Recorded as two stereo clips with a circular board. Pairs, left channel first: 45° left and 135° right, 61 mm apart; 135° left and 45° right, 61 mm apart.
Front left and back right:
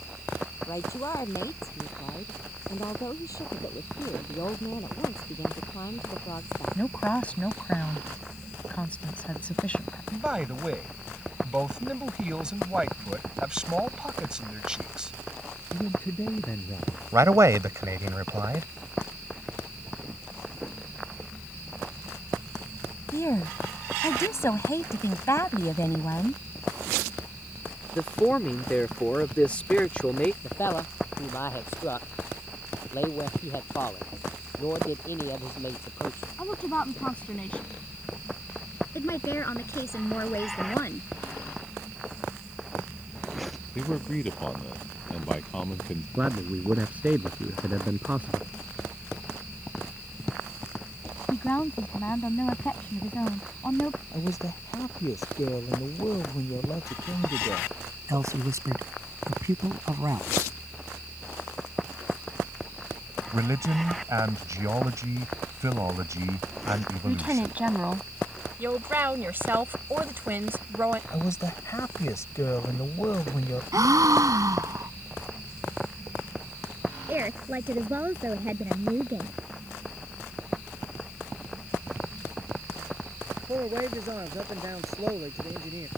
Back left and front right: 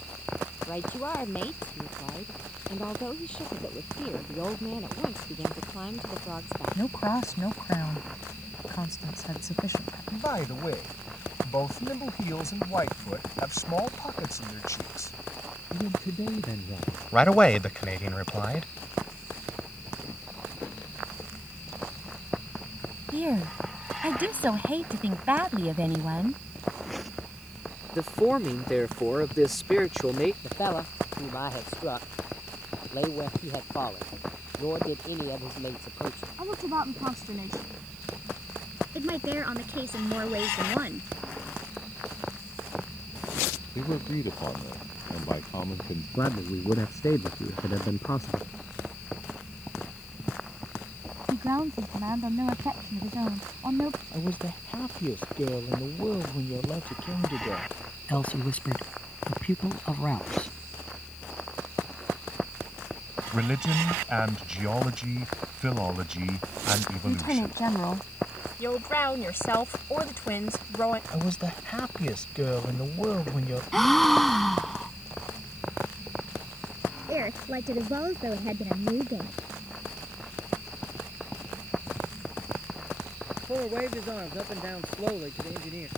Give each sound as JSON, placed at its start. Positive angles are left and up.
{"t": 0.7, "sound": "a woman speaking", "azimuth_deg": 75}
{"t": 6.8, "sound": "a woman speaking", "azimuth_deg": 110}
{"t": 10.1, "sound": "a man speaking", "azimuth_deg": 150}
{"t": 15.7, "sound": "a man speaking", "azimuth_deg": 105}
{"t": 17.1, "sound": "a man speaking", "azimuth_deg": -155}
{"t": 23.1, "sound": "a woman speaking", "azimuth_deg": 15}
{"t": 27.9, "sound": "a man speaking", "azimuth_deg": 50}
{"t": 30.4, "sound": "a man speaking", "azimuth_deg": 90}
{"t": 36.4, "sound": "a woman speaking", "azimuth_deg": -20}
{"t": 39.0, "sound": "a woman speaking", "azimuth_deg": 5}
{"t": 43.8, "sound": "a man speaking", "azimuth_deg": 125}
{"t": 46.2, "sound": "a man speaking", "azimuth_deg": 160}
{"t": 51.3, "sound": "a woman speaking", "azimuth_deg": -10}
{"t": 54.1, "sound": "a man speaking", "azimuth_deg": 70}
{"t": 58.1, "sound": "a man speaking", "azimuth_deg": -160}
{"t": 63.3, "sound": "a man speaking", "azimuth_deg": -120}
{"t": 67.0, "sound": "a woman speaking", "azimuth_deg": 160}
{"t": 68.6, "sound": "a woman speaking", "azimuth_deg": 175}
{"t": 71.1, "sound": "a man speaking", "azimuth_deg": 65}
{"t": 73.7, "sound": "a gasp", "azimuth_deg": -140}
{"t": 77.1, "sound": "a woman speaking", "azimuth_deg": -80}
{"t": 83.5, "sound": "a man speaking", "azimuth_deg": -110}